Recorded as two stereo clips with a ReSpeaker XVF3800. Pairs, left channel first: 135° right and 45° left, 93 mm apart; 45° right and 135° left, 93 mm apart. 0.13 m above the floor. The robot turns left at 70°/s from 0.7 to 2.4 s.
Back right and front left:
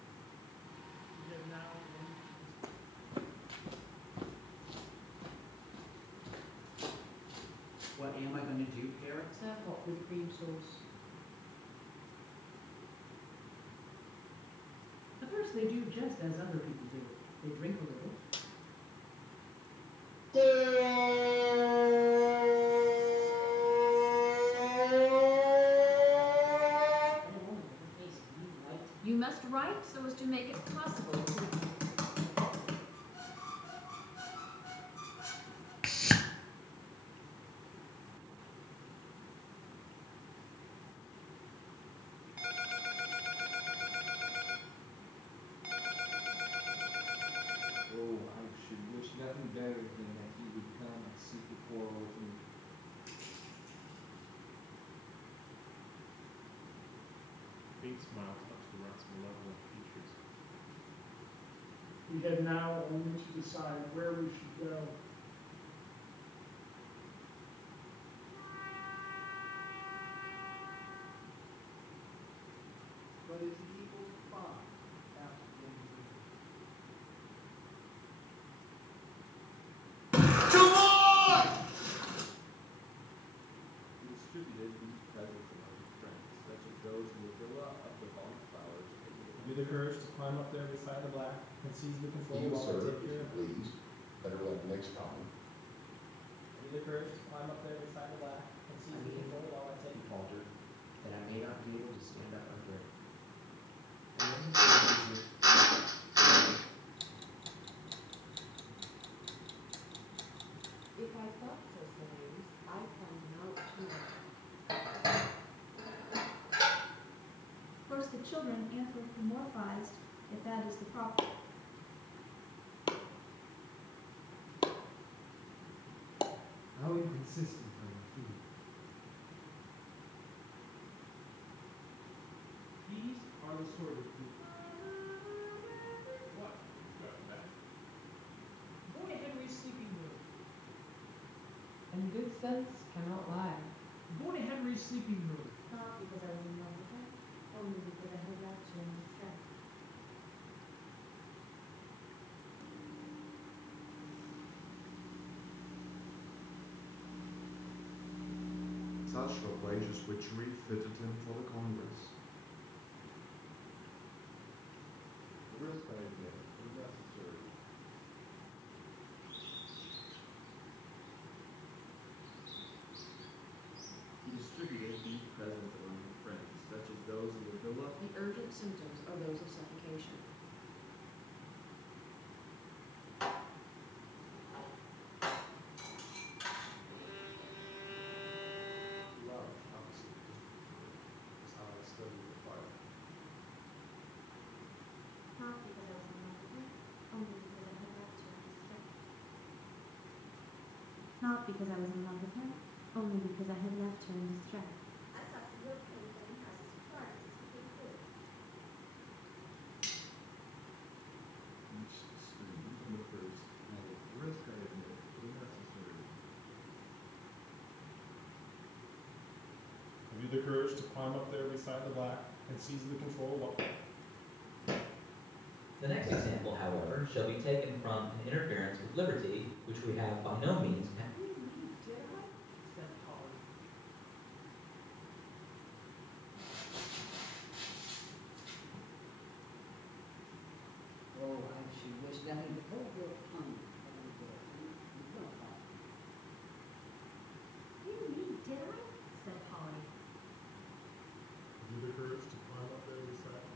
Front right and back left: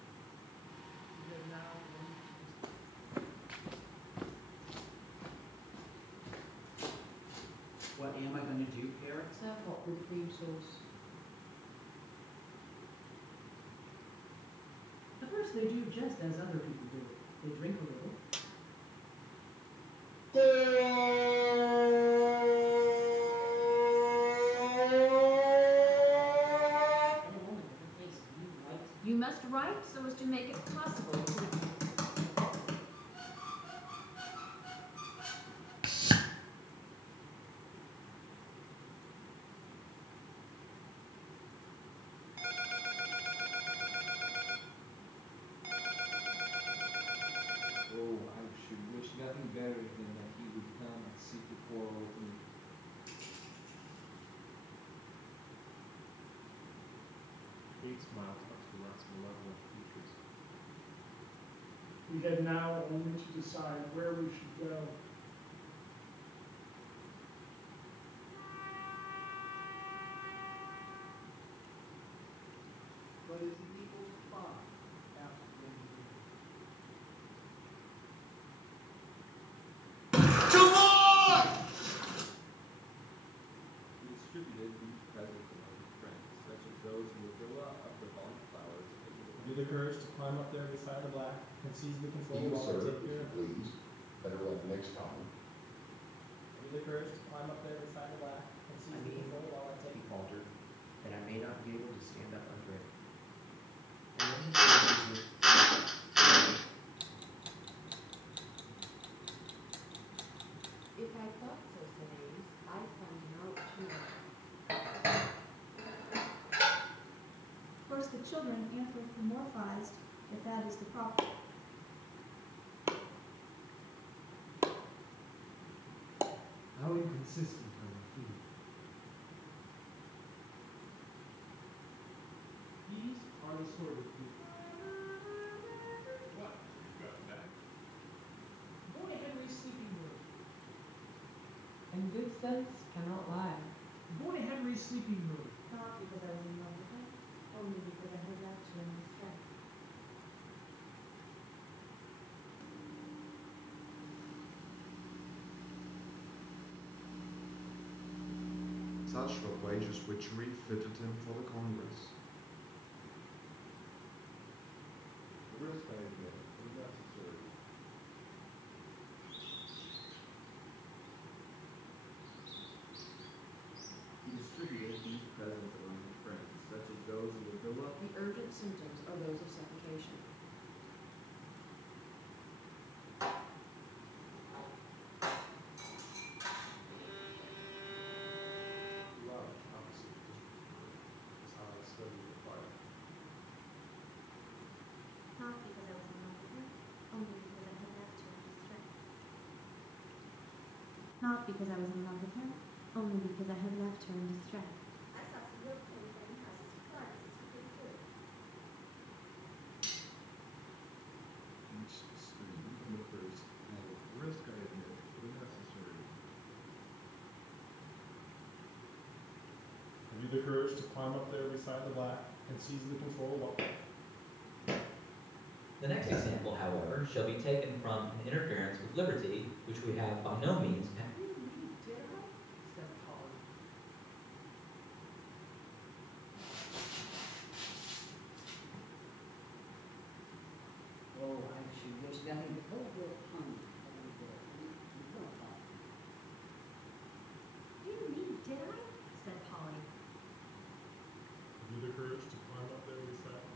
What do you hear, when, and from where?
1.1 s a man speaking: 140° left, 1.3 m; by 2.5 s 50° left, 1.3 m
2.6 s footsteps: 95° left, 0.7 m; by 7.9 s 15° left, 3 m
8.0 s a woman speaking: 80° right, 1.7 m
9.3 s a woman speaking: 10° right, 2.5 m
15.2 s a woman speaking: 5° right, 1.4 m
18.3 s a snare drum: 145° right, 0.5 m
20.3 s a shout: 10° left, 3 m
27.2 s a man speaking: 60° left, 2.5 m
29.0 s a woman speaking: 10° right, 1.2 m
30.5 s typing on a keyboard: 15° right, 1.5 m
32.9 s a squeak: 115° right, 0.8 m
35.8 s a whoosh: 140° left, 0.6 m
42.4 s a ringtone: 100° left, 0.5 m
47.9 s a man speaking: 25° left, 2.5 m
53.1 s crushing: 105° left, 4 m
57.8 s a man speaking: 30° right, 2 m
62.1 s a man speaking: 75° left, 2.5 m
68.3 s a trumpet: straight behind, 0.8 m
73.2 s a man speaking: 20° left, 3 m
80.1 s a shout: 70° left, 1.1 m
84.0 s a man speaking: 30° left, 1.9 m
89.4 s a man speaking: 105° left, 4 m
92.3 s a man speaking: 25° left, 3.5 m
96.5 s a man speaking: straight ahead, 3 m
98.9 s a man speaking: 25° left, 2.0 m
104.2 s a drill: 50° left, 0.5 m
107.0 s ticking: 60° left, 0.6 m
111.0 s a woman speaking: 40° left, 3 m
113.6 s dishes clattering: 70° left, 1.5 m
117.9 s a woman speaking: 165° left, 1.4 m
121.2 s chopping: 165° right, 0.6 m
126.8 s a man speaking: 25° left, 1.4 m
132.9 s a man speaking: 105° left, 3.5 m
134.4 s a flute: 45° left, 1.9 m
136.3 s a man speaking: 55° left, 1.7 m
138.8 s a woman speaking: 10° right, 2.5 m
141.9 s a woman speaking: 10° right, 2.5 m
144.1 s a woman speaking: 175° left, 1.4 m
145.7 s a woman speaking: 110° left, 2.5 m
152.6 s a microwave: 100° right, 1.0 m
159.1 s a man speaking: 125° right, 1.3 m
165.5 s a man speaking: 75° left, 3 m
169.2 s a bird: 90° left, 1.7 m
174.2 s a man speaking: 30° right, 1.2 m
178.0 s a woman speaking: 55° right, 1.5 m
183.2 s dishes clattering: 150° left, 1.2 m
186.9 s a violin: 90° left, 0.8 m
189.1 s a man speaking: 40° left, 3.5 m
195.4 s a woman speaking: 140° right, 1.3 m
201.2 s a woman speaking: 20° left, 1.2 m
205.1 s a woman speaking: 95° left, 4 m
209.8 s cutlery clinking: 120° left, 1.4 m
211.7 s a man speaking: 145° right, 1.1 m
214.1 s a man speaking: 45° left, 1.3 m
220.1 s a man speaking: 20° right, 2 m
223.6 s a clap: 65° left, 2.5 m
225.8 s a man speaking: 45° left, 4 m
231.1 s a woman speaking: 35° left, 2.5 m
236.4 s crumpling: 55° left, 2 m
241.2 s a man speaking: 15° left, 2 m
242.7 s a man speaking: 30° left, 2.5 m
247.8 s a woman speaking: 35° left, 1.4 m
251.6 s a man speaking: 135° right, 1.9 m